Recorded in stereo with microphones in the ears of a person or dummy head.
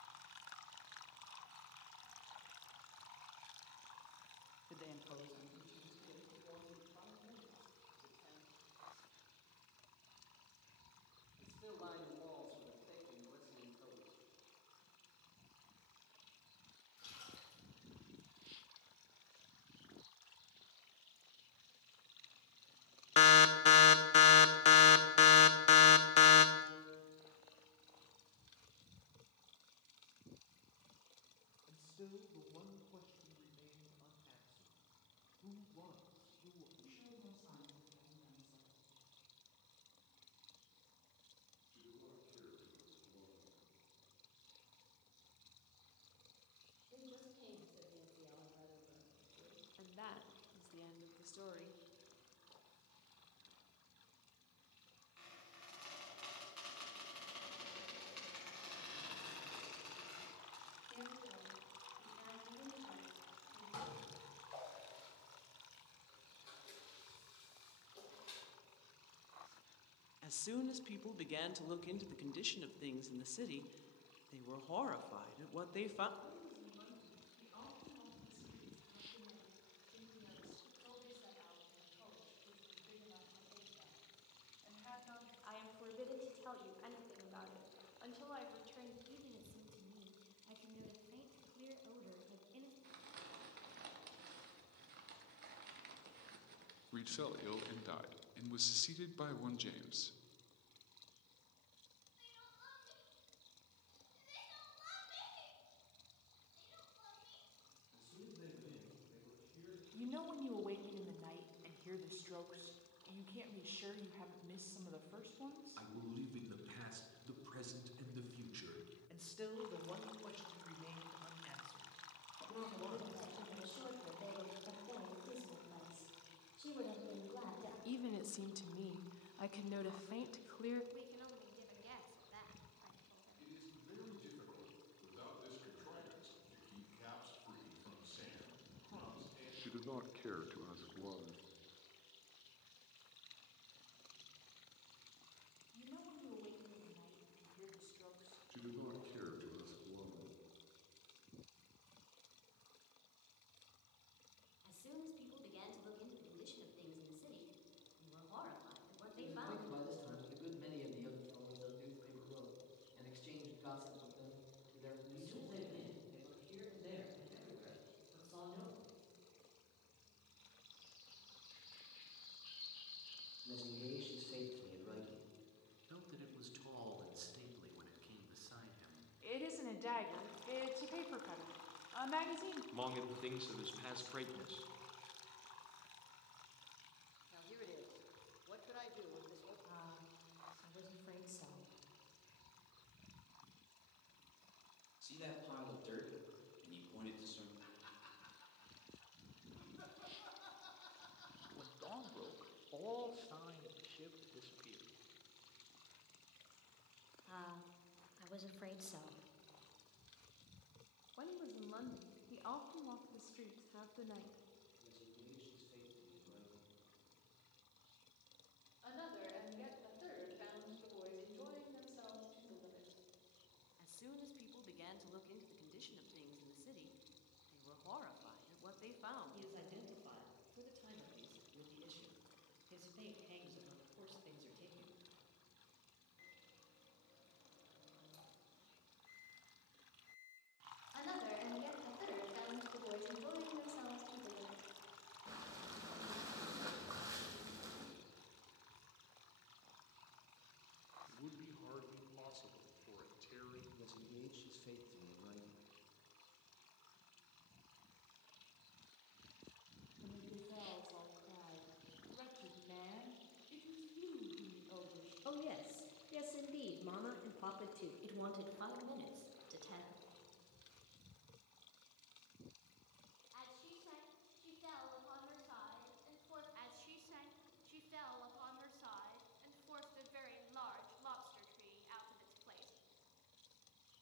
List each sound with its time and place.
4.7 s a man speaking: 5° right (ahead or behind), 0.6 m; by 6.2 s 55° left (ahead or behind), 2.5 m
6.3 s a woman speaking: 15° left (ahead or behind), 2.5 m
11.4 s a man speaking: 15° left (ahead or behind), 3 m
17.0 s a splash: 60° left (ahead or behind), 3.5 m
23.2 s an alarm: 35° left (ahead or behind), 0.6 m
31.7 s a man speaking: 25° left (ahead or behind), 0.9 m
36.8 s a woman speaking: 65° left (ahead or behind), 4 m
41.7 s a man speaking: 55° left (ahead or behind), 3 m
46.9 s a woman speaking: 20° right (ahead or behind), 2 m
49.8 s a woman speaking: 50° left (ahead or behind), 0.8 m
55.2 s a squeak: centre (ahead or behind), 2 m
60.9 s a woman speaking: 30° left (ahead or behind), 3.5 m
63.7 s dishes clattering: 30° left (ahead or behind), 2.5 m
70.2 s a woman speaking: 40° left (ahead or behind), 0.6 m
76.2 s a woman speaking: 65° left (ahead or behind), 3 m
80.8 s a woman speaking: 15° left (ahead or behind), 3.5 m
85.4 s a woman speaking: centre (ahead or behind), 1.4 m
89.1 s a woman speaking: 40° right (ahead or behind), 1.0 m
92.8 s crumpling: 50° right (ahead or behind), 0.7 m
96.9 s a man speaking: 70° left (ahead or behind), 0.6 m
102.2 s crying: 70° left (ahead or behind), 2.5 m
107.9 s a man speaking: 75° left (ahead or behind), 2.5 m
109.9 s a woman speaking: 15° right (ahead or behind), 0.9 m
115.8 s a man speaking: 80° right, 1.2 m
119.1 s a man speaking: centre (ahead or behind), 1.2 m
122.4 s a woman speaking: 25° left (ahead or behind), 2.5 m
127.8 s a woman speaking: 75° left (ahead or behind), 0.6 m
130.9 s a woman speaking: 55° right (ahead or behind), 0.6 m
133.4 s a man speaking: 50° left (ahead or behind), 3 m
139.6 s a man speaking: 5° right (ahead or behind), 0.6 m
145.7 s a woman speaking: 40° left (ahead or behind), 1.5 m
148.5 s a man speaking: 75° right (ahead or behind), 1.3 m
154.6 s a woman speaking: 80° left, 2.0 m
159.2 s a man speaking: 10° left (ahead or behind), 3.5 m
165.1 s a man speaking: 5° left (ahead or behind), 2.5 m
170.7 s a bird: 40° left (ahead or behind), 2.5 m
173.4 s a man speaking: centre (ahead or behind), 2.5 m
175.9 s a man speaking: 80° right, 1.2 m
179.2 s a woman speaking: 15° left (ahead or behind), 0.9 m
182.7 s a man speaking: 5° right (ahead or behind), 0.8 m
187.3 s a man speaking: 60° left (ahead or behind), 1.0 m
189.7 s a woman speaking: 40° left (ahead or behind), 1.6 m
195.0 s a man speaking: 40° left (ahead or behind), 2.5 m
197.6 s laughter: 20° left (ahead or behind), 3 m
201.6 s a man speaking: centre (ahead or behind), 0.8 m
207.3 s a woman speaking: 5° right (ahead or behind), 0.9 m
211.2 s a woman speaking: 80° left, 0.7 m
214.8 s a man speaking: 20° left (ahead or behind), 3 m
218.8 s a woman speaking: 40° left (ahead or behind), 3 m
223.8 s a woman speaking: 55° left (ahead or behind), 0.9 m
229.3 s a man speaking: 40° right (ahead or behind), 1.5 m
236.2 s a microwave: 80° left, 2.0 m
240.9 s a woman speaking: 75° left (ahead or behind), 1.9 m
245.2 s breathing: 15° right (ahead or behind), 0.8 m
251.1 s a man speaking: 55° left (ahead or behind), 1.1 m
253.7 s a man speaking: 85° left, 0.7 m
260.0 s a woman speaking: 35° left (ahead or behind), 1.1 m
265.2 s a woman speaking: 45° left (ahead or behind), 0.7 m
268.0 s a woman speaking: 65° right (ahead or behind), 1.2 m
273.3 s a woman speaking: 75° left (ahead or behind), 1.3 m
276.6 s a woman speaking: 50° right (ahead or behind), 0.7 m